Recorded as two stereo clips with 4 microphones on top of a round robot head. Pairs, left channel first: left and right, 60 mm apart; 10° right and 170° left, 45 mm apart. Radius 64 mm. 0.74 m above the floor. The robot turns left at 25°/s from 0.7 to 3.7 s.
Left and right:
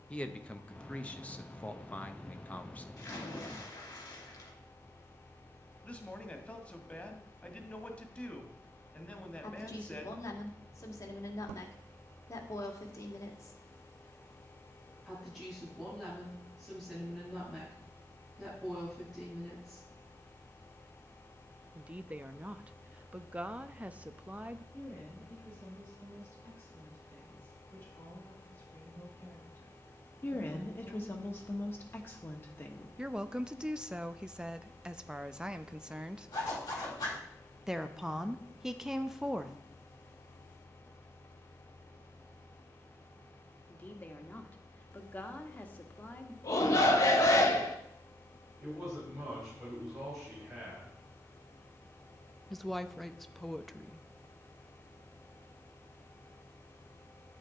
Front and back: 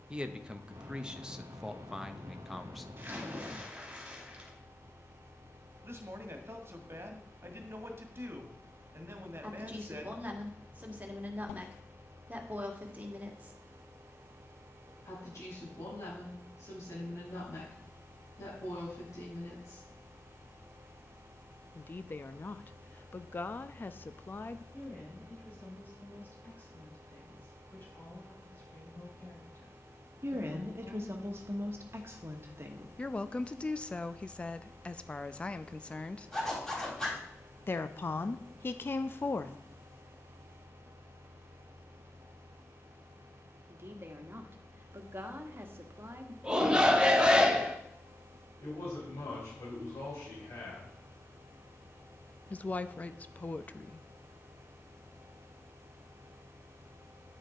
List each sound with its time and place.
0.1 s a man speaking: 135° left, 1.0 m; by 2.9 s 80° left, 1.0 m
3.0 s a splash: 125° left, 2.5 m; by 4.5 s 105° left, 2.5 m
5.8 s a man speaking: 155° left, 1.7 m
9.4 s a woman speaking: 115° left, 2 m
15.1 s a woman speaking: 5° left, 6.5 m
21.8 s a woman speaking: 30° right, 0.6 m
24.7 s a woman speaking: 35° left, 5.5 m
30.2 s a woman speaking: 140° left, 1.1 m
33.0 s a woman speaking: 30° right, 0.5 m
36.3 s a zipper: 70° left, 4 m
37.7 s a woman speaking: 10° right, 0.6 m
43.7 s a woman speaking: 150° left, 1.5 m
46.4 s a shout: 100° left, 2.0 m
48.6 s a man speaking: straight ahead, 4 m
52.5 s a woman speaking: 5° left, 0.6 m